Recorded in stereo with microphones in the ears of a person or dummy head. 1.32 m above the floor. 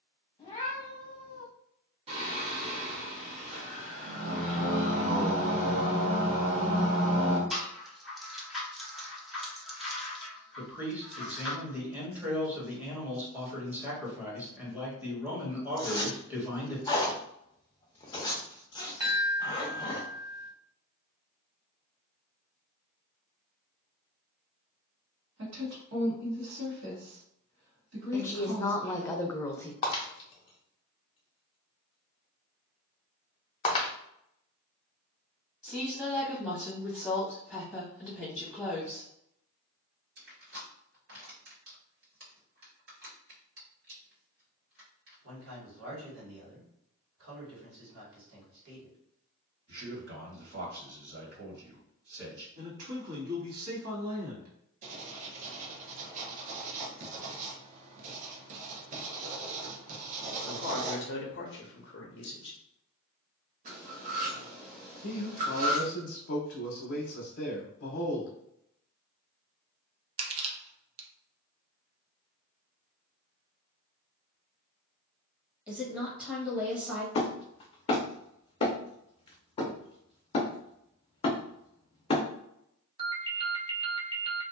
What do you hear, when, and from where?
0.4 s a cat meowing: 20° left (ahead or behind), 0.9 m; by 1.5 s 55° left (ahead or behind), 1.1 m
2.1 s singing: 40° right (ahead or behind), 1.0 m
7.5 s a rattle: centre (ahead or behind), 0.6 m
10.6 s a man speaking: 10° right (ahead or behind), 1.0 m
15.8 s a zipper: 20° left (ahead or behind), 0.5 m
19.0 s a chime: 20° right (ahead or behind), 1.1 m
25.4 s a woman speaking: 85° right, 1.5 m
28.1 s a woman speaking: 15° left (ahead or behind), 0.6 m
29.8 s breaking glass: 30° left (ahead or behind), 0.5 m
35.6 s a woman speaking: 5° right (ahead or behind), 0.9 m
40.2 s crushing: 70° right (ahead or behind), 1.3 m
45.2 s a man speaking: 75° right (ahead or behind), 1.6 m
49.7 s a man speaking: 75° right (ahead or behind), 1.7 m
52.6 s a man speaking: 85° right, 1.4 m
54.8 s writing: 40° right (ahead or behind), 0.7 m
60.4 s a man speaking: 60° left (ahead or behind), 0.6 m
63.6 s cutlery clinking: 45° right (ahead or behind), 0.9 m
65.0 s a man speaking: 55° left (ahead or behind), 0.8 m
70.2 s crushing: 30° right (ahead or behind), 0.5 m
75.7 s a woman speaking: 5° right (ahead or behind), 1.0 m
77.2 s hammering: 35° left (ahead or behind), 0.5 m
83.0 s a ringtone: 25° right (ahead or behind), 0.7 m